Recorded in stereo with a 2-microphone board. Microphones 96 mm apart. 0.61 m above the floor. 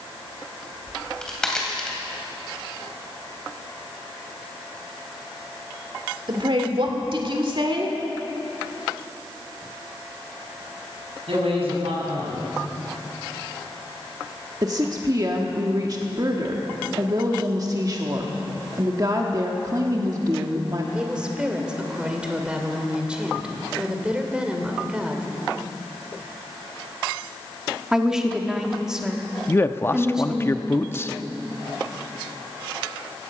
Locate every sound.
0.9 s a crack: 5° left (ahead or behind), 3 m
6.3 s a woman speaking: 60° right (ahead or behind), 2.5 m
11.3 s a man speaking: 80° right, 5.5 m
14.6 s a woman speaking: 40° right (ahead or behind), 1.3 m
20.9 s a woman speaking: 10° right (ahead or behind), 2 m
27.9 s a woman speaking: 5° right (ahead or behind), 1.4 m
29.5 s a man speaking: 25° left (ahead or behind), 0.6 m